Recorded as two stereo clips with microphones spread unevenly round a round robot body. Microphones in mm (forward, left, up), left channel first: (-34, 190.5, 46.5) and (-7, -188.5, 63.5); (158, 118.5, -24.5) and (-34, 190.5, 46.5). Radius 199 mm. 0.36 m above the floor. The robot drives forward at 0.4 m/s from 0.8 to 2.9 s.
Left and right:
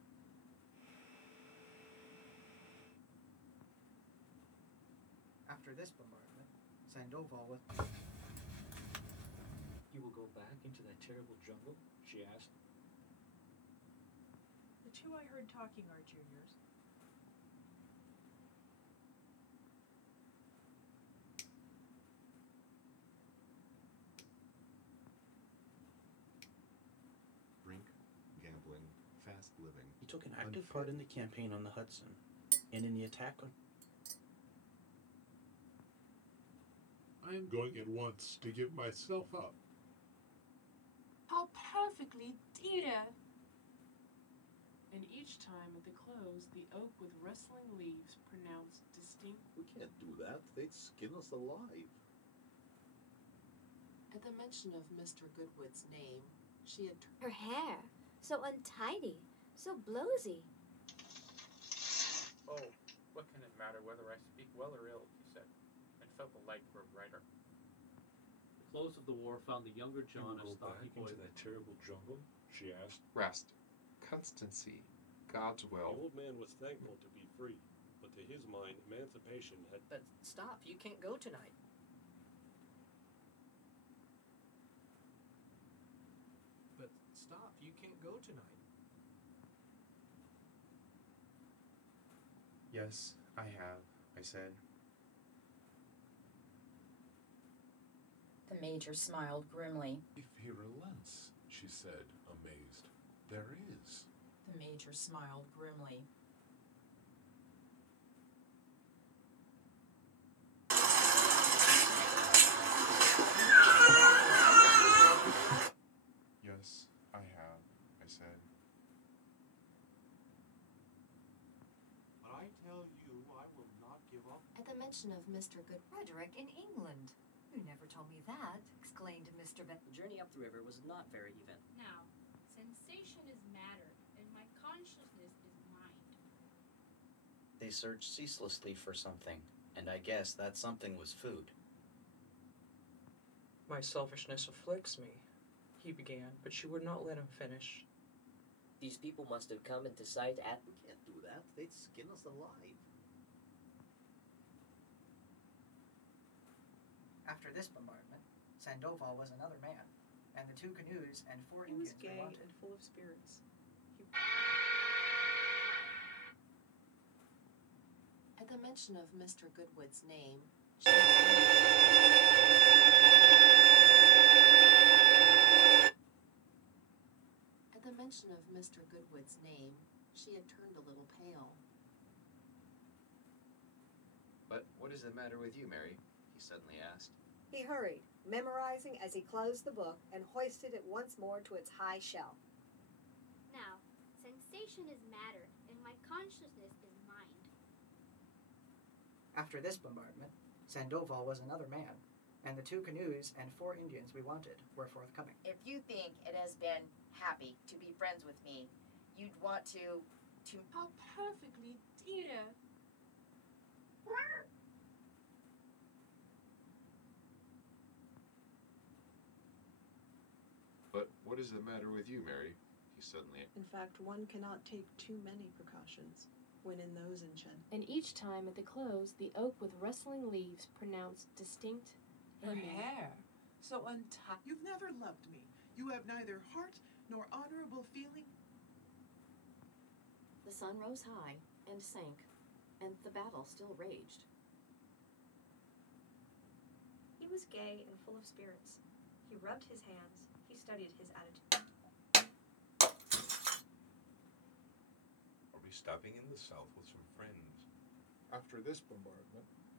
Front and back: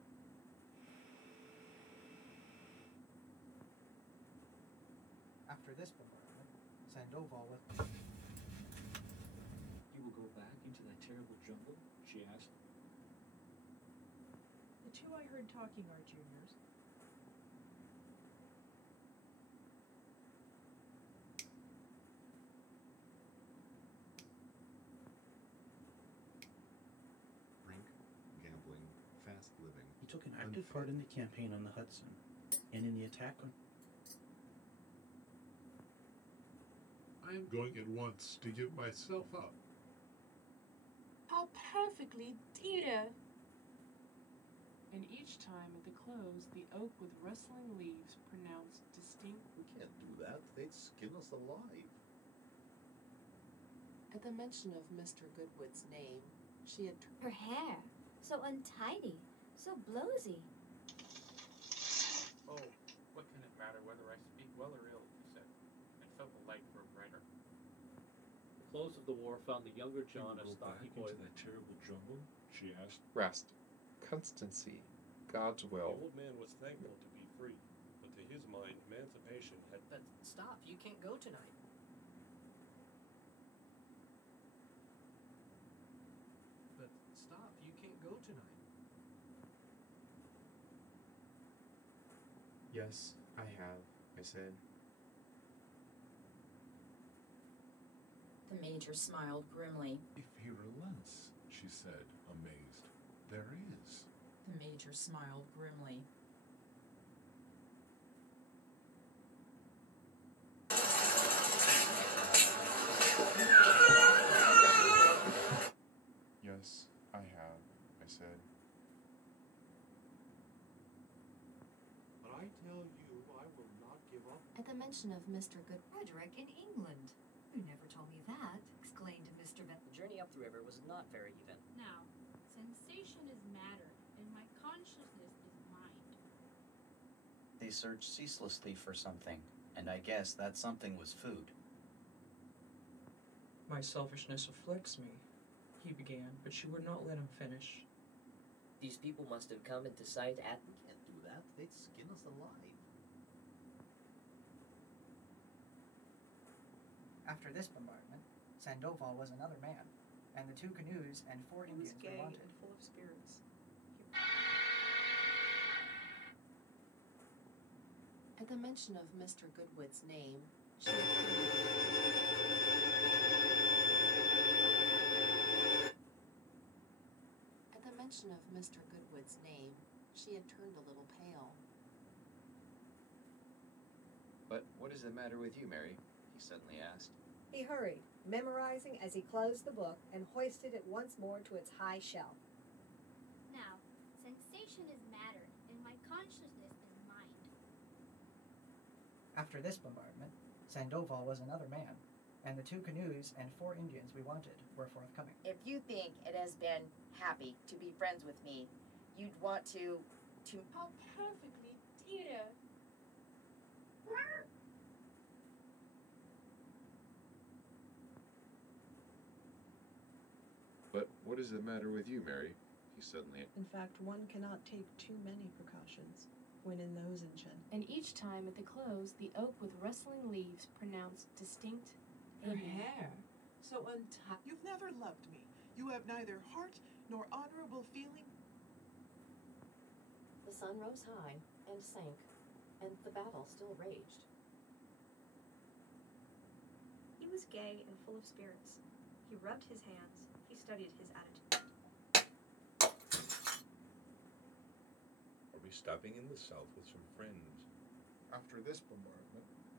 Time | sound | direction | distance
5.5 | a man speaking | 115° right | 1.2 m
7.7 | a zipper | 175° right | 1.6 m
9.9 | a man speaking | 165° left | 1.9 m
14.8 | a woman speaking | 115° left | 2 m
21.4 | a finger snap | 110° left | 1.0 m
27.6 | a man speaking | 45° right | 1.1 m
30.0 | a man speaking | 145° right | 0.8 m
32.5 | tapping | 130° right | 0.7 m
37.2 | a man speaking | 50° right | 1.3 m
41.3 | a woman speaking | 105° left | 1.2 m
44.9 | a woman speaking | 125° left | 1.6 m
49.6 | a man speaking | 150° left | 0.9 m
54.1 | a woman speaking | 115° left | 1.6 m
57.2 | a woman speaking | straight behind | 1.2 m
60.9 | tearing paper | 140° left | 1.9 m
62.5 | a man speaking | 175° left | 1.7 m
68.6 | a man speaking | 95° left | 1.1 m
70.2 | a man speaking | 165° left | 1.5 m
73.2 | a man speaking | 95° left | 1.3 m
75.9 | a man speaking | 150° left | 1.0 m
79.9 | a man speaking | 175° right | 1.5 m
86.8 | a man speaking | 55° right | 1.1 m
92.7 | a man speaking | 145° right | 1.7 m
98.5 | a woman speaking | straight behind | 1.8 m
100.2 | a man speaking | 160° right | 1.0 m
104.4 | a woman speaking | 125° left | 2.5 m
110.7 | a baby crying | 35° right | 0.9 m
116.4 | a man speaking | 105° left | 2 m
122.2 | a man speaking | 110° left | 1.3 m
124.5 | a woman speaking | 120° left | 1.5 m
125.9 | a woman speaking | 170° left | 2 m
129.8 | a man speaking | 125° left | 1.0 m
131.7 | a woman speaking | 160° left | 2 m
137.6 | a man speaking | 165° left | 1.8 m
143.7 | a woman speaking | 175° left | 1.6 m
148.8 | a man speaking | 155° left | 1.5 m
150.7 | a man speaking | 135° right | 1.5 m
157.2 | a man speaking | 130° left | 2 m
161.7 | a woman speaking | 130° left | 1.0 m
164.1 | an alarm | 175° left | 1.4 m
168.4 | a woman speaking | 130° left | 1.8 m
170.9 | a violin | 90° right | 0.5 m
177.7 | a woman speaking | 115° left | 1.2 m
184.5 | a man speaking | 140° left | 1.3 m
187.5 | a woman speaking | 165° right | 1.3 m
193.5 | a woman speaking | straight behind | 1.2 m
199.3 | a man speaking | 140° right | 1.4 m
205.4 | a woman speaking | 135° left | 1.6 m
210.7 | a woman speaking | 145° right | 1.3 m
214.1 | a cat meowing | 165° right | 0.7 m
220.9 | a man speaking | 120° left | 1.5 m
223.6 | a woman speaking | 160° right | 1.4 m
227.7 | a woman speaking | 140° left | 1.0 m
232.4 | a woman speaking | 150° right | 1.8 m
234.4 | a woman speaking | 100° left | 1.0 m
240.4 | a woman speaking | 105° right | 1.0 m
247.2 | a woman speaking | 155° left | 2 m
251.5 | breaking glass | 160° right | 0.9 m
255.5 | a man speaking | 105° left | 2 m
258.3 | a man speaking | 140° left | 0.9 m